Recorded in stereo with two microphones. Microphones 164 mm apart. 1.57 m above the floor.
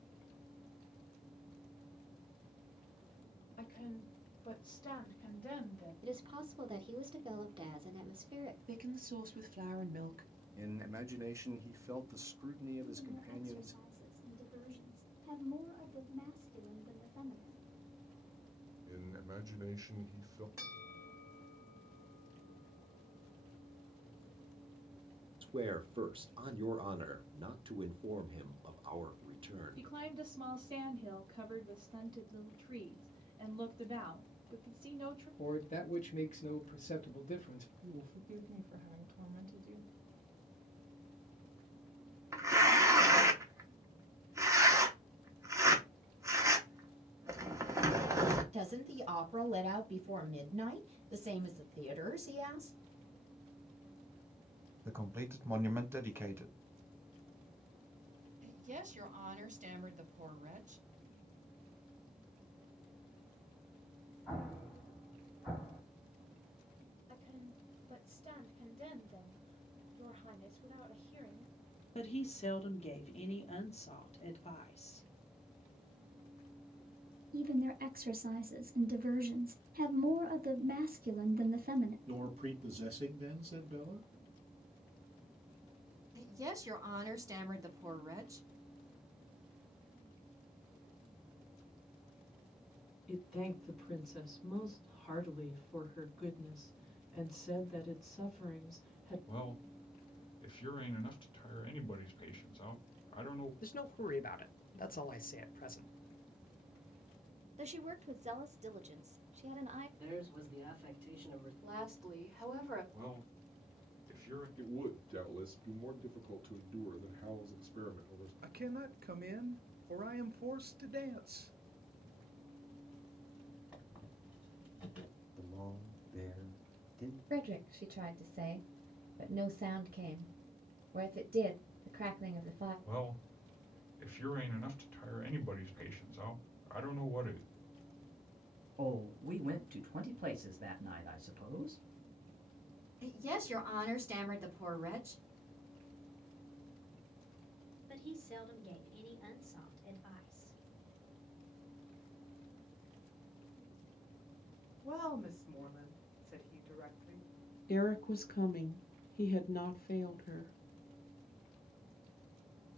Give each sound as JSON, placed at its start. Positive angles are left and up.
{"t": 3.6, "sound": "a woman speaking", "side_deg": 75, "distance_m": 1.1}
{"t": 6.0, "sound": "a woman speaking", "side_deg": -35, "distance_m": 0.8}
{"t": 8.7, "sound": "a woman speaking", "side_deg": -65, "distance_m": 0.7}
{"t": 10.6, "sound": "a man speaking", "side_deg": -20, "distance_m": 0.6}
{"t": 12.8, "sound": "a woman speaking", "side_deg": -15, "distance_m": 1.6}
{"t": 18.9, "sound": "a man speaking", "side_deg": -25, "distance_m": 0.5}
{"t": 20.6, "sound": "a bell", "side_deg": -20, "distance_m": 2.0}
{"t": 25.4, "sound": "a man speaking", "side_deg": -35, "distance_m": 0.6}
{"t": 29.8, "sound": "a woman speaking", "side_deg": -30, "distance_m": 1.7}
{"t": 35.4, "sound": "a man speaking", "side_deg": 50, "distance_m": 0.7}
{"t": 37.8, "sound": "a woman speaking", "side_deg": -55, "distance_m": 0.7}
{"t": 42.3, "sound": "tearing paper", "side_deg": -20, "distance_m": 0.6}
{"t": 48.5, "sound": "a woman speaking", "side_deg": -45, "distance_m": 1.4}
{"t": 54.9, "sound": "a man speaking", "side_deg": -15, "distance_m": 0.7}
{"t": 58.4, "sound": "a woman speaking", "side_deg": -50, "distance_m": 0.7}
{"t": 64.3, "sound": "an explosion", "side_deg": 0, "distance_m": 2.5}
{"t": 67.1, "sound": "a woman speaking", "side_deg": -40, "distance_m": 2.0}
{"t": 72.0, "sound": "a woman speaking", "side_deg": 40, "distance_m": 0.9}
{"t": 77.3, "sound": "a woman speaking", "side_deg": -70, "distance_m": 0.9}
{"t": 82.1, "sound": "a man speaking", "side_deg": -40, "distance_m": 1.6}
{"t": 86.2, "sound": "a woman speaking", "side_deg": -20, "distance_m": 0.8}
{"t": 93.1, "sound": "a woman speaking", "side_deg": 0, "distance_m": 2.5}
{"t": 99.3, "sound": "a man speaking", "side_deg": 30, "distance_m": 1.1}
{"t": 103.6, "sound": "a man speaking", "side_deg": 65, "distance_m": 0.6}
{"t": 107.6, "sound": "a woman speaking", "side_deg": -45, "distance_m": 0.6}
{"t": 110.0, "sound": "a man speaking", "side_deg": -10, "distance_m": 2.5}
{"t": 111.6, "sound": "a woman speaking", "side_deg": -5, "distance_m": 2.0}
{"t": 112.9, "sound": "a man speaking", "side_deg": -25, "distance_m": 1.1}
{"t": 114.6, "sound": "a man speaking", "side_deg": -35, "distance_m": 1.5}
{"t": 118.4, "sound": "a man speaking", "side_deg": -85, "distance_m": 0.6}
{"t": 123.7, "sound": "a squeak", "side_deg": -10, "distance_m": 2.0}
{"t": 125.4, "sound": "a man speaking", "side_deg": 0, "distance_m": 1.3}
{"t": 127.3, "sound": "a woman speaking", "side_deg": -65, "distance_m": 0.7}
{"t": 132.8, "sound": "a man speaking", "side_deg": 15, "distance_m": 1.4}
{"t": 138.8, "sound": "a man speaking", "side_deg": -60, "distance_m": 0.8}
{"t": 143.0, "sound": "a woman speaking", "side_deg": -15, "distance_m": 1.4}
{"t": 147.9, "sound": "a woman speaking", "side_deg": 5, "distance_m": 1.6}
{"t": 154.8, "sound": "a woman speaking", "side_deg": 0, "distance_m": 1.1}
{"t": 157.7, "sound": "a woman speaking", "side_deg": 75, "distance_m": 0.7}